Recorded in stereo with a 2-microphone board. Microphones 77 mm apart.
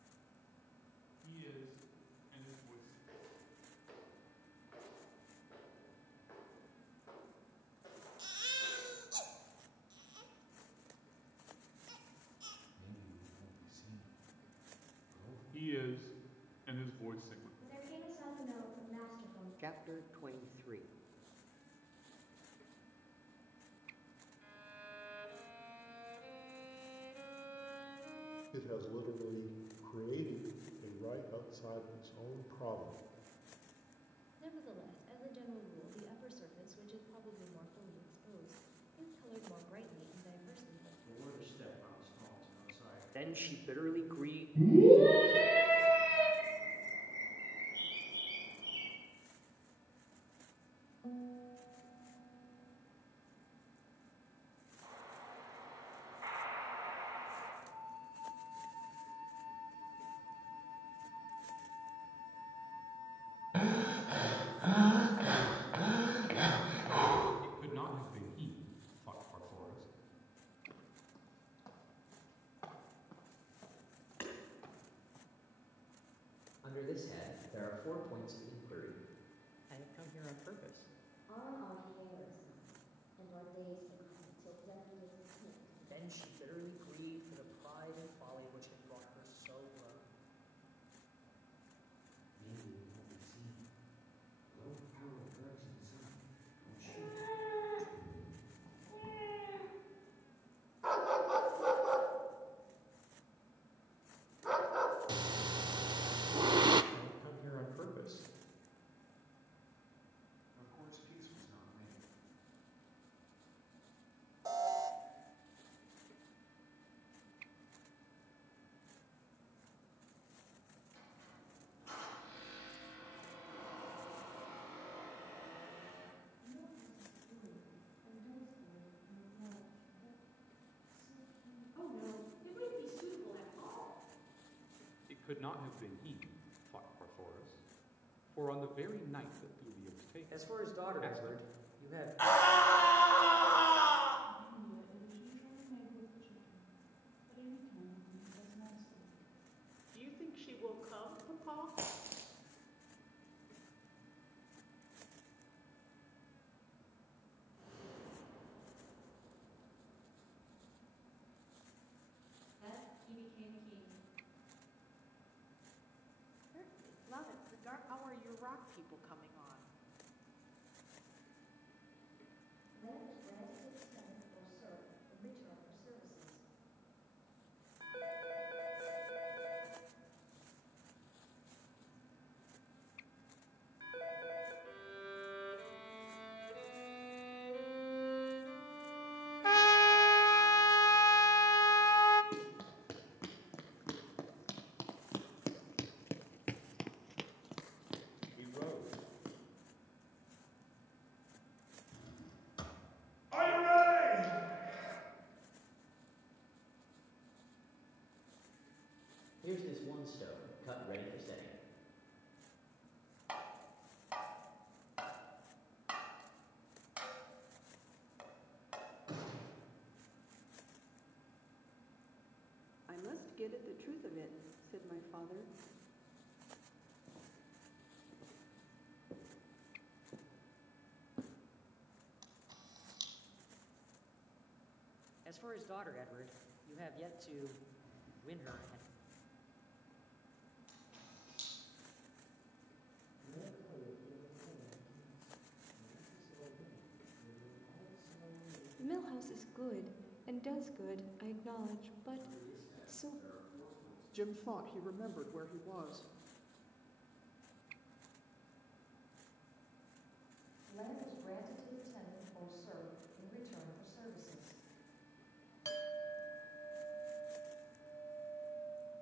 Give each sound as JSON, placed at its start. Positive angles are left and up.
{"t": 1.2, "sound": "a man speaking", "side_deg": 45, "distance_m": 4.0}
{"t": 3.1, "sound": "footsteps", "side_deg": 0, "distance_m": 5.0}
{"t": 8.2, "sound": "a baby crying", "side_deg": -70, "distance_m": 1.2}
{"t": 12.8, "sound": "a man speaking", "side_deg": -60, "distance_m": 2.0}
{"t": 15.5, "sound": "a man speaking", "side_deg": 25, "distance_m": 0.8}
{"t": 17.6, "sound": "a woman speaking", "side_deg": 10, "distance_m": 8.0}
{"t": 19.6, "sound": "a man speaking", "side_deg": -30, "distance_m": 1.0}
{"t": 24.4, "sound": "a violin", "side_deg": -20, "distance_m": 1.0}
{"t": 28.5, "sound": "a man speaking", "side_deg": 60, "distance_m": 1.4}
{"t": 34.4, "sound": "a woman speaking", "side_deg": -10, "distance_m": 1.9}
{"t": 41.0, "sound": "a man speaking", "side_deg": -10, "distance_m": 5.0}
{"t": 43.1, "sound": "a man speaking", "side_deg": -25, "distance_m": 1.3}
{"t": 44.5, "sound": "a scream", "side_deg": -10, "distance_m": 9.0}
{"t": 46.4, "sound": "a bird", "side_deg": -45, "distance_m": 3.5}
{"t": 51.0, "sound": "a guitar", "side_deg": 75, "distance_m": 1.2}
{"t": 54.8, "sound": "an explosion", "side_deg": -50, "distance_m": 3.0}
{"t": 57.6, "sound": "a flute", "side_deg": 70, "distance_m": 3.5}
{"t": 63.5, "sound": "breathing", "side_deg": -20, "distance_m": 1.9}
{"t": 67.4, "sound": "a man speaking", "side_deg": 5, "distance_m": 3.5}
{"t": 70.7, "sound": "footsteps", "side_deg": 55, "distance_m": 3.0}
{"t": 74.2, "sound": "hammering", "side_deg": 30, "distance_m": 2.5}
{"t": 76.6, "sound": "a man speaking", "side_deg": 55, "distance_m": 2.0}
{"t": 79.7, "sound": "a man speaking", "side_deg": 25, "distance_m": 1.3}
{"t": 81.3, "sound": "a woman speaking", "side_deg": 60, "distance_m": 2.0}
{"t": 85.9, "sound": "a man speaking", "side_deg": -50, "distance_m": 1.9}
{"t": 92.4, "sound": "a man speaking", "side_deg": 30, "distance_m": 9.0}
{"t": 96.7, "sound": "a cat meowing", "side_deg": 45, "distance_m": 2.0}
{"t": 100.8, "sound": "a dog barking", "side_deg": 0, "distance_m": 1.8}
{"t": 105.1, "sound": "breathing", "side_deg": -75, "distance_m": 0.5}
{"t": 106.9, "sound": "a man speaking", "side_deg": 55, "distance_m": 2.5}
{"t": 110.6, "sound": "a man speaking", "side_deg": -45, "distance_m": 3.5}
{"t": 114.5, "sound": "an alarm", "side_deg": -50, "distance_m": 0.7}
{"t": 120.9, "sound": "a squeak", "side_deg": 25, "distance_m": 9.0}
{"t": 126.4, "sound": "a woman speaking", "side_deg": 15, "distance_m": 7.0}
{"t": 131.8, "sound": "a woman speaking", "side_deg": 40, "distance_m": 6.5}
{"t": 135.1, "sound": "a man speaking", "side_deg": 20, "distance_m": 1.4}
{"t": 140.3, "sound": "a man speaking", "side_deg": -50, "distance_m": 1.6}
{"t": 142.2, "sound": "a scream", "side_deg": 30, "distance_m": 2.5}
{"t": 144.3, "sound": "a woman speaking", "side_deg": 50, "distance_m": 3.0}
{"t": 149.9, "sound": "a woman speaking", "side_deg": 5, "distance_m": 1.4}
{"t": 151.8, "sound": "a dropped coin", "side_deg": -30, "distance_m": 1.3}
{"t": 157.5, "sound": "a whoosh", "side_deg": 5, "distance_m": 7.0}
{"t": 162.6, "sound": "a woman speaking", "side_deg": -5, "distance_m": 5.5}
{"t": 166.5, "sound": "a woman speaking", "side_deg": 15, "distance_m": 1.4}
{"t": 167.9, "sound": "a woman speaking", "side_deg": -20, "distance_m": 1.0}
{"t": 172.7, "sound": "a woman speaking", "side_deg": -5, "distance_m": 8.5}
{"t": 177.8, "sound": "a phone ringing", "side_deg": -75, "distance_m": 1.8}
{"t": 184.7, "sound": "a violin", "side_deg": -10, "distance_m": 1.8}
{"t": 189.4, "sound": "a trumpet", "side_deg": 55, "distance_m": 0.7}
{"t": 192.3, "sound": "running footsteps", "side_deg": 30, "distance_m": 2.0}
{"t": 198.4, "sound": "a man speaking", "side_deg": 65, "distance_m": 1.5}
{"t": 201.9, "sound": "a drawer", "side_deg": 80, "distance_m": 1.3}
{"t": 203.3, "sound": "a shout", "side_deg": 5, "distance_m": 5.5}
{"t": 209.4, "sound": "a man speaking", "side_deg": 55, "distance_m": 2.0}
{"t": 213.3, "sound": "tapping", "side_deg": -15, "distance_m": 2.0}
{"t": 219.1, "sound": "a gunshot", "side_deg": -65, "distance_m": 3.5}
{"t": 222.9, "sound": "a woman speaking", "side_deg": -30, "distance_m": 1.2}
{"t": 227.1, "sound": "footsteps", "side_deg": -5, "distance_m": 3.5}
{"t": 232.2, "sound": "a camera shutter", "side_deg": -60, "distance_m": 1.1}
{"t": 235.2, "sound": "a man speaking", "side_deg": 0, "distance_m": 0.9}
{"t": 237.8, "sound": "a drawer", "side_deg": -25, "distance_m": 5.0}
{"t": 240.7, "sound": "a camera shutter", "side_deg": -15, "distance_m": 5.5}
{"t": 243.2, "sound": "a man speaking", "side_deg": 35, "distance_m": 5.5}
{"t": 248.8, "sound": "a woman speaking", "side_deg": 5, "distance_m": 1.2}
{"t": 252.2, "sound": "a man speaking", "side_deg": 50, "distance_m": 4.5}
{"t": 254.1, "sound": "a woman speaking", "side_deg": 5, "distance_m": 0.8}
{"t": 260.7, "sound": "a woman speaking", "side_deg": 40, "distance_m": 4.0}
{"t": 265.6, "sound": "a clink", "side_deg": 45, "distance_m": 1.2}